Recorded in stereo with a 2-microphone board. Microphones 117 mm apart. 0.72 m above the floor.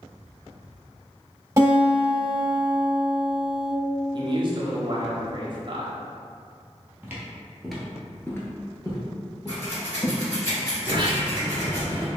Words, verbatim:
He mused a little while in great thought.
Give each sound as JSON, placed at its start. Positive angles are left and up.
{"t": 1.6, "sound": "a guitar", "side_deg": -25, "distance_m": 0.9}
{"t": 4.1, "sound": "a man speaking", "side_deg": -45, "distance_m": 0.6}
{"t": 7.0, "sound": "footsteps", "side_deg": -15, "distance_m": 1.0}
{"t": 9.5, "sound": "scissors", "side_deg": 25, "distance_m": 1.4}
{"t": 10.8, "sound": "a sliding door", "side_deg": -40, "distance_m": 0.7}